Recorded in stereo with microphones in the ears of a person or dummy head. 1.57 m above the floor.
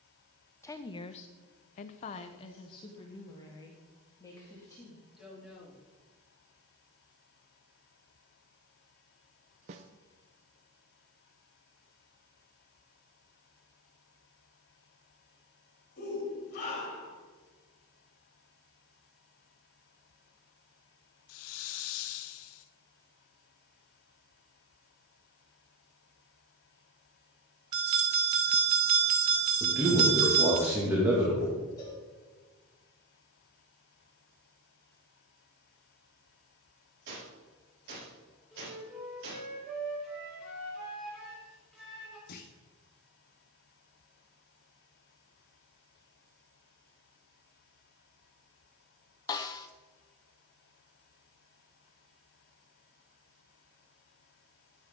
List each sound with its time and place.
0.6 s a woman speaking: 15° left (ahead or behind), 0.7 m; by 5.0 s 20° left (ahead or behind), 2.5 m
5.2 s a woman speaking: centre (ahead or behind), 3.5 m
9.7 s a snare drum: 35° right (ahead or behind), 0.6 m
16.0 s a shout: 55° left (ahead or behind), 3.5 m
21.3 s a hiss: 75° left (ahead or behind), 0.5 m
27.7 s a bell: 30° right (ahead or behind), 0.6 m
29.6 s a man speaking: 10° right (ahead or behind), 2 m
31.8 s a cowbell: 20° left (ahead or behind), 3.5 m
37.1 s a gunshot: 70° right (ahead or behind), 5 m
38.5 s a flute: centre (ahead or behind), 3.5 m
42.3 s a clunk: 55° left (ahead or behind), 0.9 m
49.3 s a snare drum: 25° left (ahead or behind), 0.7 m